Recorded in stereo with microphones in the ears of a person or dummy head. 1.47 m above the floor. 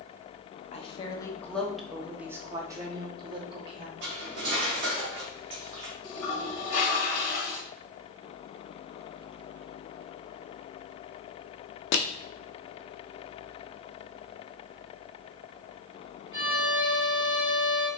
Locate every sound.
0.7 s a woman speaking: 40° left (ahead or behind), 0.8 m; by 3.9 s 35° right (ahead or behind), 1.7 m
4.0 s cutlery clinking: 55° right (ahead or behind), 0.9 m
6.0 s a toilet flushing: 50° left (ahead or behind), 1.4 m
11.9 s crushing: 70° left (ahead or behind), 0.5 m
16.3 s a violin: 50° right (ahead or behind), 1.8 m